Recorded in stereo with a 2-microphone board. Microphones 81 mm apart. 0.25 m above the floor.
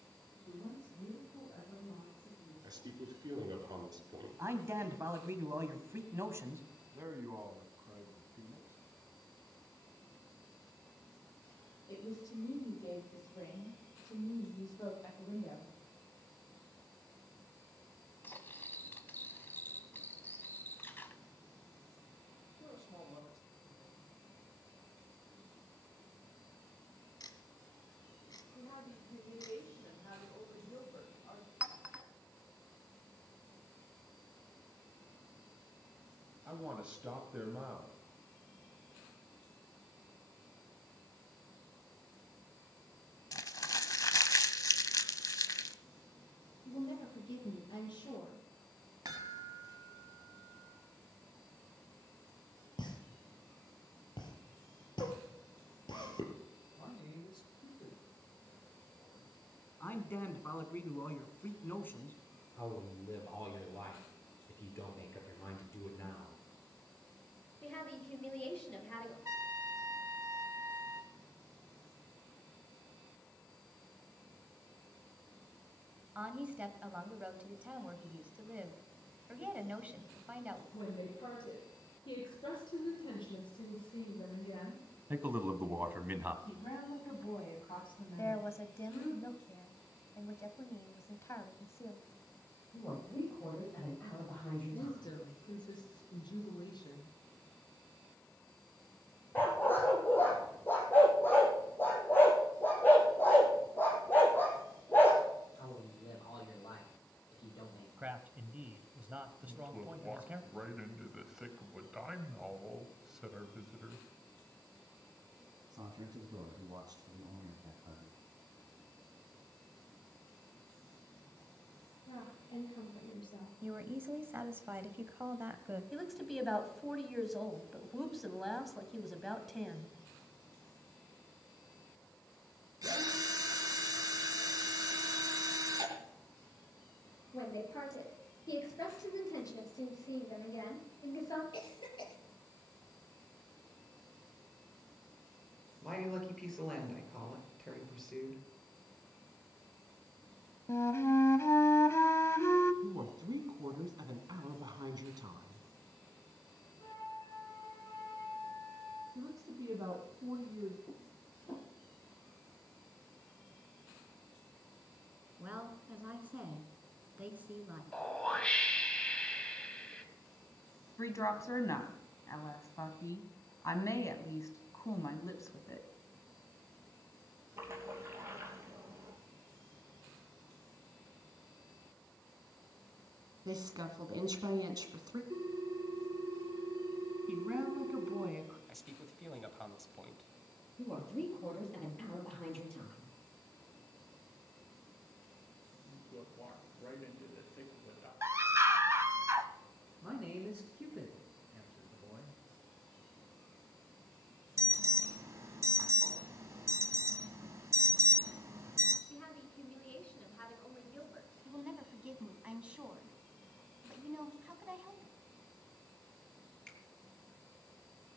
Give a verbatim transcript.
I speak with feeling upon this point. I'm damned if I'll agree to all your freak notions. There you are, cried the Phoenix. It was to me you gave this ring. To me you spoke at the window. For a small moment. You have the humiliation of having over Gilbert. Are I want to stop their mouth. You will never forgive me, I'm sure. My name is Cupid. I'm damned if I'll agree to all your freak notions. How will you live all your life if you don't make up your mind to do it now? We have the humiliation of having... On he stepped along the road to the town where he used to live, for he had a notion to find out. When they parted, he expressed his intentions to see them again. Take a little of the water, Minha. He ran like a boy across the meadow. There was a dim nook there, in which Eponine was entirely concealed. You are three quarters and an hour behind your master. Consists in jubilation. Craft, indeed, was not the strong we'll point of his character. Right into the thick of a dime novel, said our visitor. Sauntering to the door, he watched for the owner of that party. Ah, and comfort yourself. You are easily satisfied if you call that good. He looks to be about forty years old, but whoops and laughs like he was about ten. When they parted, he expressed his intention of soon seeing them again in Gaston. Mighty lucky piece of land, I call it, Terry pursued. You are three quarters of an hour behind your time. He looks to be about forty years old. Well, as I said, they see light. Three drops are enough, alas, thought he. I may at least cool my lips with it. They scuffled inch by inch for three. He ran like a boy. I speak with feeling upon this point. You are three quarters of an hour behind your time. You walk right into the thick of the dark. My name is Cupid, answered the boy. You have the humiliation of having only Gilbert. You will never forgive me, I'm sure. But you know, how could I help it?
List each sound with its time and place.
0.4 s a woman speaking: 55° left (ahead or behind), 9 m; by 2.5 s 45° left (ahead or behind), 8 m
2.6 s a man speaking: 55° right (ahead or behind), 3.5 m
4.4 s a man speaking: 35° right (ahead or behind), 1.7 m
6.9 s a man speaking: 30° right (ahead or behind), 1.8 m
11.9 s a woman speaking: 40° left (ahead or behind), 8 m
18.2 s cutlery clinking: 25° left (ahead or behind), 1.0 m
22.6 s a man speaking: 35° left (ahead or behind), 7.5 m
27.2 s ticking: 55° left (ahead or behind), 1.5 m
28.6 s a woman speaking: 35° left (ahead or behind), 9.5 m
31.6 s a clink: 15° right (ahead or behind), 1.3 m
36.5 s a man speaking: 15° right (ahead or behind), 1.8 m
43.3 s crumpling: 45° left (ahead or behind), 0.7 m
46.6 s a woman speaking: 70° left (ahead or behind), 5 m
49.0 s a chime: 50° right (ahead or behind), 2.5 m
52.8 s a pop: 65° left (ahead or behind), 3 m
56.8 s a man speaking: 60° left (ahead or behind), 8 m
59.8 s a man speaking: 25° left (ahead or behind), 2.0 m
62.5 s a man speaking: 35° left (ahead or behind), 5 m
67.6 s a woman speaking: 20° left (ahead or behind), 5 m
69.2 s a trumpet: 40° right (ahead or behind), 1.6 m
76.2 s a woman speaking: 15° right (ahead or behind), 1.6 m
80.7 s a woman speaking: 75° left (ahead or behind), 5 m
85.1 s a man speaking: 25° right (ahead or behind), 1.5 m
86.5 s a woman speaking: 75° left (ahead or behind), 9.5 m
88.2 s a woman speaking: 35° left (ahead or behind), 1.4 m
92.7 s a woman speaking: 25° left (ahead or behind), 9 m
94.7 s a woman speaking: 65° left (ahead or behind), 3 m
99.3 s a dog barking: 25° left (ahead or behind), 4 m
105.5 s a man speaking: 65° left (ahead or behind), 9 m
108.0 s a man speaking: 20° right (ahead or behind), 1.1 m
109.4 s a man speaking: 5° right (ahead or behind), 1.5 m
115.7 s a man speaking: 55° right (ahead or behind), 2 m
122.1 s a woman speaking: 75° left (ahead or behind), 5.5 m
123.6 s a woman speaking: 25° right (ahead or behind), 1.1 m
125.9 s a woman speaking: centre (ahead or behind), 1.8 m
132.8 s a drill: 50° right (ahead or behind), 3 m
137.3 s a woman speaking: 45° left (ahead or behind), 4.5 m
141.5 s a cough: 70° left (ahead or behind), 4.5 m
145.8 s a woman speaking: 5° left (ahead or behind), 5 m
150.7 s a flute: 35° left (ahead or behind), 0.8 m
152.8 s a woman speaking: 60° right (ahead or behind), 2.5 m
156.8 s a flute: 65° left (ahead or behind), 3.5 m
159.2 s a woman speaking: 45° right (ahead or behind), 1.9 m
160.9 s dishes clattering: 35° left (ahead or behind), 8 m
165.4 s a woman speaking: 20° right (ahead or behind), 2.5 m
167.9 s a whoosh: 10° left (ahead or behind), 1.4 m
171.0 s a woman speaking: 40° left (ahead or behind), 1.8 m
177.6 s a splash: 30° right (ahead or behind), 3 m
183.4 s a woman speaking: 55° right (ahead or behind), 2 m
185.3 s a ringtone: 45° right (ahead or behind), 2.5 m
187.3 s a woman speaking: 10° right (ahead or behind), 1.9 m
188.7 s a man speaking: 5° left (ahead or behind), 1.4 m
190.8 s a woman speaking: 15° left (ahead or behind), 5.5 m
195.8 s a man speaking: 30° left (ahead or behind), 4 m
198.2 s a scream: 35° right (ahead or behind), 1.2 m
200.0 s a man speaking: 5° right (ahead or behind), 3 m
204.6 s an alarm: 35° right (ahead or behind), 1.3 m
209.1 s a woman speaking: 15° left (ahead or behind), 3 m
211.4 s a woman speaking: 15° right (ahead or behind), 1.7 m
216.7 s a finger snap: 10° left (ahead or behind), 5 m